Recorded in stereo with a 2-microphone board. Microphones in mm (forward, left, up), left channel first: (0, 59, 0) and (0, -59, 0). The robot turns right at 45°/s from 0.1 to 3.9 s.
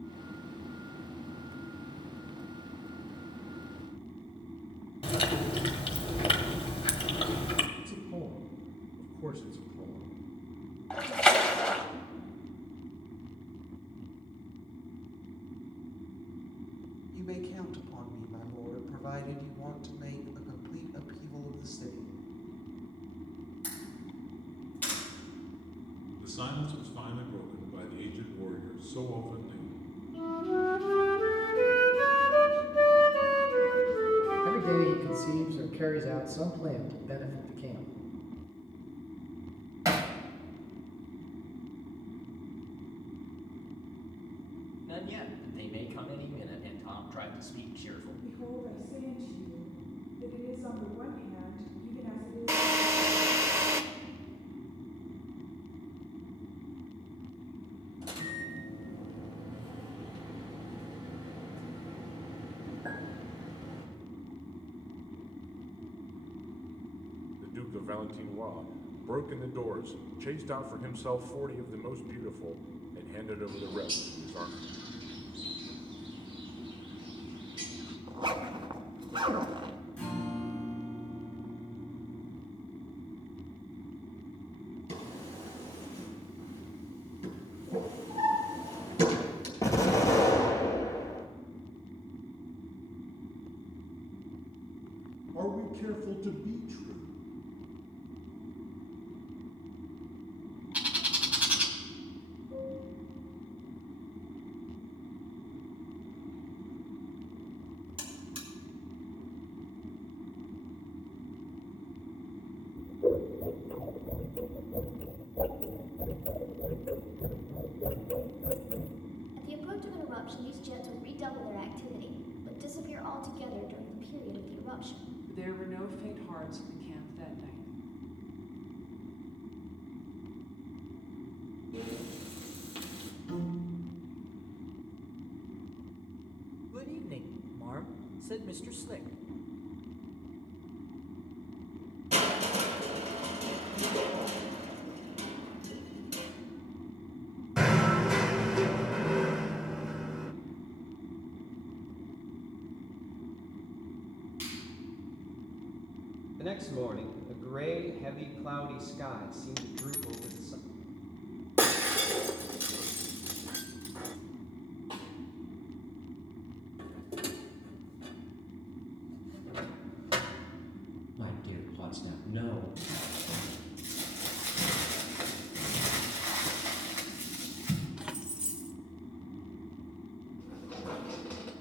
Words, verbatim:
It's a poem. Of course it's a poem. You may count upon me, my lord, provided you want to make a complete upheaval of the city. The silence was finally broken by the aged warrior so often named. Every day he conceives or carries out some plan to benefit the camp. None yet. They may come any minute, and Tom tried to speak cheerfully. Behold, I say unto you, that it is on the one hand, even as it is... The Duke of Valentinois broke in the doors, chased out for himself forty of the most beautiful, and handed over the rest to his army. Are we careful to be true? At the approach of an eruption, these jets would redouble their activity, but disappear altogether during the period of the eruption. There were no faint hearts in the camp that night. Good evening, Marm, said Mister Slick. The next morning, a gray, heavy, cloudy sky seemed to droop over the sun. My dear Potsnap, no.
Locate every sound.
5.0 s chewing: 50° left (ahead or behind), 1.2 m
7.8 s a man speaking: 40° right (ahead or behind), 1.3 m
10.9 s a splash: 10° left (ahead or behind), 1.1 m
17.1 s a woman speaking: 35° left (ahead or behind), 1.9 m
23.6 s a camera shutter: 15° left (ahead or behind), 5.5 m
26.2 s a man speaking: 50° right (ahead or behind), 4 m
30.1 s a flute: 5° right (ahead or behind), 2 m
34.5 s a man speaking: 25° right (ahead or behind), 3.5 m
39.9 s hammering: 30° right (ahead or behind), 1.7 m
44.8 s a man speaking: 25° left (ahead or behind), 3 m
48.2 s a woman speaking: centre (ahead or behind), 4.5 m
52.5 s a drill: 25° right (ahead or behind), 0.9 m
58.0 s a microwave: 35° right (ahead or behind), 4 m
62.9 s a clink: 25° right (ahead or behind), 4 m
67.4 s a man speaking: 25° right (ahead or behind), 0.9 m
73.5 s a bird: 45° right (ahead or behind), 2 m
78.1 s a zipper: 45° right (ahead or behind), 0.9 m
80.0 s a guitar: 10° left (ahead or behind), 4.5 m
84.9 s a drawer: 60° right (ahead or behind), 4 m
89.6 s an explosion: 25° left (ahead or behind), 1.5 m
95.3 s a man speaking: 25° right (ahead or behind), 4.5 m
100.7 s a bird: 10° right (ahead or behind), 1.6 m
102.5 s a piano: 55° right (ahead or behind), 2.5 m
108.0 s a buzzer: 50° right (ahead or behind), 3.5 m
112.8 s scissors: 20° left (ahead or behind), 1.0 m
119.4 s a woman speaking: 55° right (ahead or behind), 3 m
125.3 s a woman speaking: centre (ahead or behind), 2.5 m
131.7 s breathing: 55° right (ahead or behind), 2 m
133.3 s a piano: 10° left (ahead or behind), 3.5 m
136.7 s a man speaking: 20° right (ahead or behind), 0.9 m
142.1 s crushing: 75° right (ahead or behind), 1.5 m
147.6 s knocking: 5° right (ahead or behind), 0.7 m
154.4 s a finger snap: 20° right (ahead or behind), 2.5 m
156.4 s a man speaking: 5° right (ahead or behind), 1.1 m
159.6 s a dropped coin: 5° left (ahead or behind), 0.5 m
161.6 s breaking glass: 20° right (ahead or behind), 1.2 m
164.9 s a snare drum: 45° right (ahead or behind), 4 m
166.8 s dishes clattering: 50° right (ahead or behind), 1.2 m
171.2 s a man speaking: 45° left (ahead or behind), 6 m
172.8 s crumpling: 20° right (ahead or behind), 2 m
178.0 s keys jangling: 5° right (ahead or behind), 0.5 m
180.4 s a squeak: 15° left (ahead or behind), 2 m